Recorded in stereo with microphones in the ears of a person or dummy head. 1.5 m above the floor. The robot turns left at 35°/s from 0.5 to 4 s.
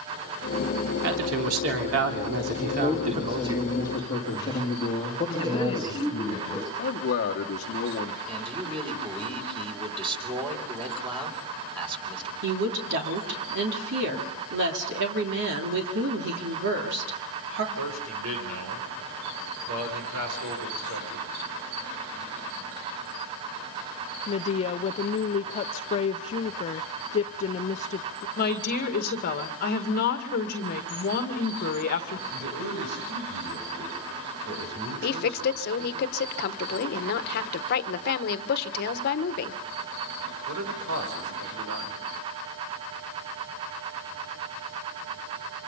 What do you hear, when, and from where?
1.0 s a man speaking: 65° right, 3 m; by 3.6 s 150° right, 3 m
2.6 s a man speaking: 150° right, 3.5 m; by 6.0 s 160° left, 3.5 m
5.3 s a man speaking: 25° left (ahead or behind), 8.5 m
6.8 s a man speaking: 55° left (ahead or behind), 1.5 m
8.3 s a man speaking: 25° right (ahead or behind), 5 m
12.4 s a woman speaking: 60° right (ahead or behind), 3 m
17.8 s a man speaking: 90° right, 6.5 m
24.3 s a woman speaking: 35° left (ahead or behind), 0.6 m
28.4 s a woman speaking: 50° left (ahead or behind), 2 m
32.3 s a man speaking: 65° right (ahead or behind), 6.5 m
35.0 s a woman speaking: 65° left (ahead or behind), 1.2 m
40.5 s a man speaking: 85° right, 4.5 m